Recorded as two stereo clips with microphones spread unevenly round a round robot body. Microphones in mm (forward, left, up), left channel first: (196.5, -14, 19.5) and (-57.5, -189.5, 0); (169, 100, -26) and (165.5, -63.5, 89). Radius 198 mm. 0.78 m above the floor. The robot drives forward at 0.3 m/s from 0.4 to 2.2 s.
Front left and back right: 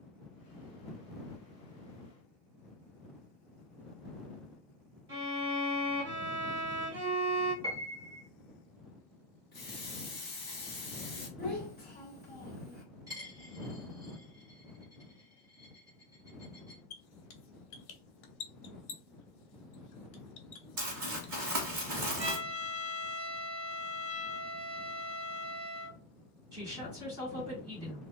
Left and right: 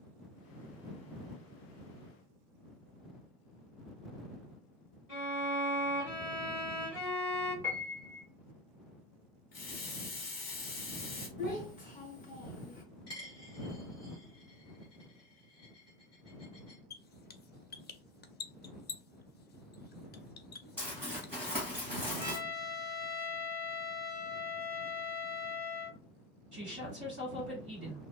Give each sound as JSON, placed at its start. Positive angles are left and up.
{"t": 5.1, "sound": "a violin", "azimuth_deg": 180, "distance_m": 1.3}
{"t": 7.6, "sound": "a piano", "azimuth_deg": 145, "distance_m": 0.5}
{"t": 9.5, "sound": "a running tap", "azimuth_deg": 100, "distance_m": 0.9}
{"t": 11.4, "sound": "a child speaking", "azimuth_deg": 100, "distance_m": 1.1}
{"t": 13.1, "sound": "a dropped coin", "azimuth_deg": 135, "distance_m": 1.1}
{"t": 16.9, "sound": "a squeak", "azimuth_deg": 50, "distance_m": 0.5}
{"t": 20.8, "sound": "crumpling", "azimuth_deg": -170, "distance_m": 0.7}
{"t": 22.2, "sound": "a trumpet", "azimuth_deg": -165, "distance_m": 1.0}
{"t": 26.5, "sound": "a woman speaking", "azimuth_deg": 180, "distance_m": 1.7}